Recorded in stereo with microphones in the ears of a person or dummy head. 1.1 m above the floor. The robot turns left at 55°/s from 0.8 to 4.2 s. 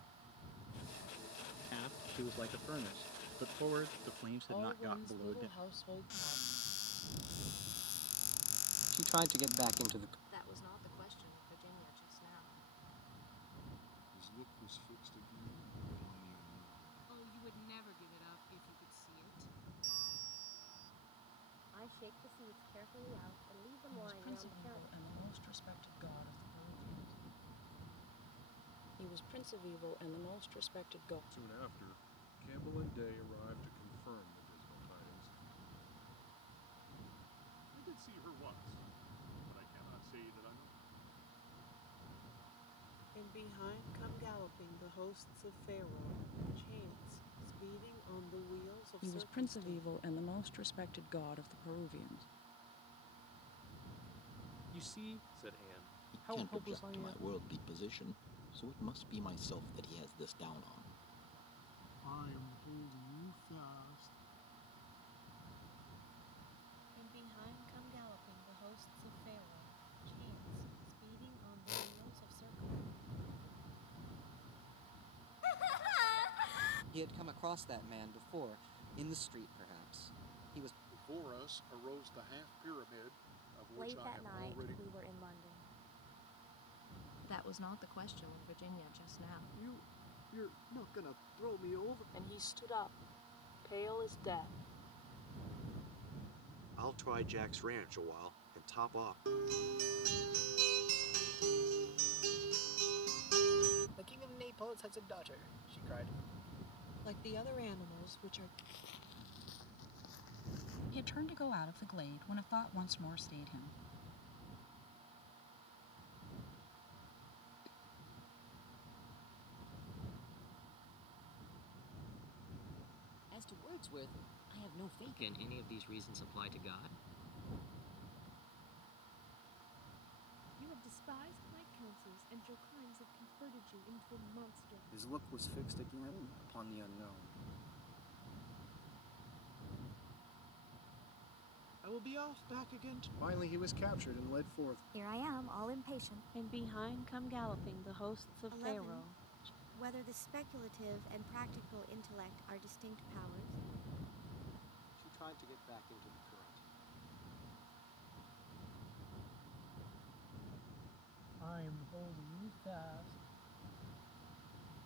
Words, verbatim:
Half, she was like a furnace, but forward, the flames had All not got below down. She tried to get back into the... That was not the question of Virginia just now. His look was fixed again on the unknown. Oh, you would never give it up if you could see it. I shake the seeds carefully out and leave them lying around the carrot. And the most respected god of the Peruvians. He was Prince of Evil and the most respected god. Soon after, Campbell and Day arrived to confirm the dismal tidings. I did see her once, but I cannot say that I know. And behind come galloping the hosts of Pharaoh, chance speeding on the wheels of He was Prince of Evil and the most respected god of the Peruvians. You see, said Anne, how can't object to my worldly position, so it must be myself that he has this down on. I am holding you fast. And behind come galloping the hosts of Pharaoh, chains speeding on the wheels of circle. He had come across that man before, in the street perhaps. He was... Before us arose the half-pyramid, of which Late I have night, already... we were in London. That was not the question with Virginia just now. You... You're not gonna throw me over? And he stood up, pale as death. I'll try Jack's ranch a while and top off. The king of Naples has a daughter, she cried. Like the other animals, which are... He had turned to go out of the glade when a thought once more stayed him. As to Wordsworth, I have no faith. Can any of these reasons apply to God? You have despised my counsels, and your crimes have converted you into a monster. His look was fixed again upon the unknown. I will be off back again. Finally, he was captured and led forth. Here I am, all impatient. And behind come galloping the hosts of Eleven. Pharaoh. Whether the speculative and practical intellect are distinct powers. She tried to get back into the current. I am holding you fast.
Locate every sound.
1.7 s a man speaking: 50° left; by 5.5 s 90° right
4.5 s a woman speaking: 45° left (ahead or behind)
6.1 s a cupboard door: 65° left (ahead or behind)
8.9 s a man speaking: 20° right (ahead or behind)
10.3 s a woman speaking: 75° left (ahead or behind)
14.1 s a man speaking: 45° left (ahead or behind)
17.1 s a woman speaking: 55° left (ahead or behind)
19.8 s a bell: 85° right
21.7 s a woman speaking: 10° right (ahead or behind)
23.9 s a woman speaking: 75° left (ahead or behind)
29.0 s a woman speaking: 45° left (ahead or behind)
31.3 s a man speaking: 70° left (ahead or behind)
37.7 s a man speaking: 85° right
43.1 s a woman speaking: 55° left (ahead or behind)
49.0 s a woman speaking: 50° left (ahead or behind)
54.7 s a man speaking: centre (ahead or behind)
56.1 s a man speaking: 30° left (ahead or behind)
62.0 s a man speaking: 75° left (ahead or behind)
67.0 s a woman speaking: 50° right (ahead or behind)
71.7 s a whoosh: 50° left (ahead or behind)
75.4 s laughter: 55° left (ahead or behind)
76.9 s a man speaking: 25° right (ahead or behind)
80.9 s a man speaking: 20° right (ahead or behind)
83.8 s a woman speaking: 10° right (ahead or behind)
87.2 s a woman speaking: 80° left
89.6 s a man speaking: 70° left (ahead or behind)
92.1 s a woman speaking: 20° left (ahead or behind)
96.8 s a man speaking: 65° right (ahead or behind)
99.2 s a guitar: 80° right
104.0 s a man speaking: 5° right (ahead or behind)
107.0 s a woman speaking: 50° left (ahead or behind)
108.6 s footsteps: 50° left (ahead or behind); by 110.8 s 75° left (ahead or behind)
110.9 s a woman speaking: 60° left (ahead or behind)
117.7 s dishes clattering: 65° left (ahead or behind)
123.3 s a man speaking: 25° left (ahead or behind)
125.0 s a man speaking: 55° left (ahead or behind)
130.6 s a woman speaking: 45° right (ahead or behind)
134.9 s a man speaking: 10° left (ahead or behind)
141.8 s a woman speaking: 30° right (ahead or behind)
143.2 s a man speaking: 75° left (ahead or behind)
144.9 s a woman speaking: 10° right (ahead or behind)
146.3 s a woman speaking: 5° left (ahead or behind)
148.5 s a woman speaking: 55° right (ahead or behind)
155.0 s a man speaking: 20° left (ahead or behind)
161.4 s a man speaking: centre (ahead or behind)